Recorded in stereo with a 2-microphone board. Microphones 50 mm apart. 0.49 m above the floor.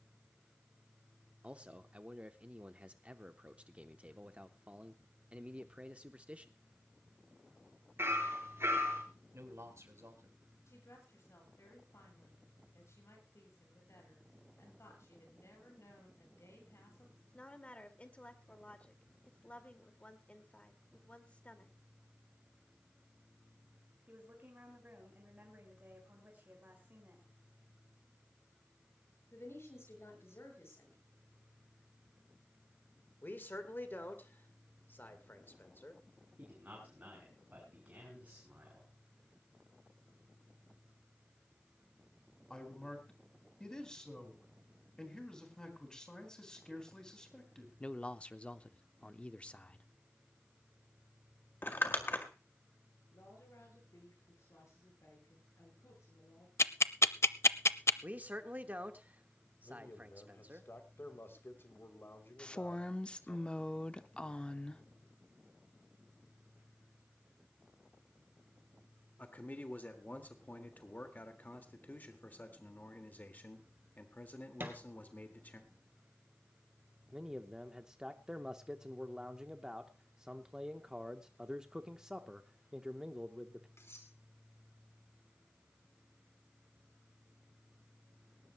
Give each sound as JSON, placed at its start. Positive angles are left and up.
{"t": 1.4, "sound": "a man speaking", "side_deg": -25, "distance_m": 0.7}
{"t": 8.0, "sound": "hammering", "side_deg": -55, "distance_m": 4.5}
{"t": 9.3, "sound": "a man speaking", "side_deg": -70, "distance_m": 3.5}
{"t": 10.7, "sound": "a woman speaking", "side_deg": 70, "distance_m": 8.0}
{"t": 17.2, "sound": "a woman speaking", "side_deg": 30, "distance_m": 1.7}
{"t": 24.1, "sound": "a woman speaking", "side_deg": -40, "distance_m": 3.5}
{"t": 29.3, "sound": "a woman speaking", "side_deg": 60, "distance_m": 7.0}
{"t": 33.2, "sound": "a man speaking", "side_deg": 45, "distance_m": 1.8}
{"t": 36.4, "sound": "a man speaking", "side_deg": -30, "distance_m": 5.0}
{"t": 42.5, "sound": "a man speaking", "side_deg": 15, "distance_m": 3.5}
{"t": 47.8, "sound": "a man speaking", "side_deg": 25, "distance_m": 0.7}
{"t": 51.6, "sound": "crumpling", "side_deg": 45, "distance_m": 1.9}
{"t": 53.1, "sound": "a woman speaking", "side_deg": 85, "distance_m": 10.0}
{"t": 56.6, "sound": "ticking", "side_deg": 65, "distance_m": 0.5}
{"t": 58.0, "sound": "a man speaking", "side_deg": -35, "distance_m": 1.2}
{"t": 59.6, "sound": "a man speaking", "side_deg": 55, "distance_m": 2.5}
{"t": 62.4, "sound": "a woman speaking", "side_deg": 20, "distance_m": 0.7}
{"t": 69.2, "sound": "a man speaking", "side_deg": 35, "distance_m": 1.5}
{"t": 74.6, "sound": "a thud", "side_deg": -50, "distance_m": 2.5}
{"t": 77.1, "sound": "a man speaking", "side_deg": -10, "distance_m": 0.9}
{"t": 83.8, "sound": "cutlery clinking", "side_deg": 65, "distance_m": 3.0}